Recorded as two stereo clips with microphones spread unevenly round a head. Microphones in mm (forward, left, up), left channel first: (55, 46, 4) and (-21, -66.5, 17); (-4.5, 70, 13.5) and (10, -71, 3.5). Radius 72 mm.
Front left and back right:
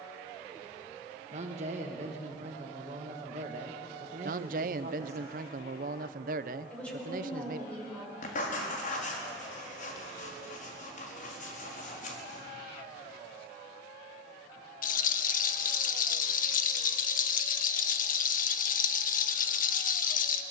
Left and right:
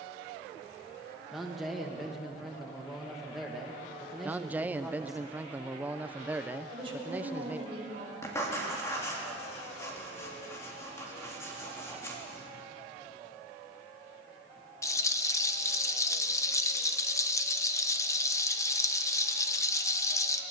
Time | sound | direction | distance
1.3 | a man speaking | 175° right | 1.7 m
4.2 | a man speaking | 165° right | 0.7 m
6.7 | a woman speaking | 25° right | 7 m
8.2 | writing | 25° left | 3.5 m
14.8 | a rattle | 25° left | 1.1 m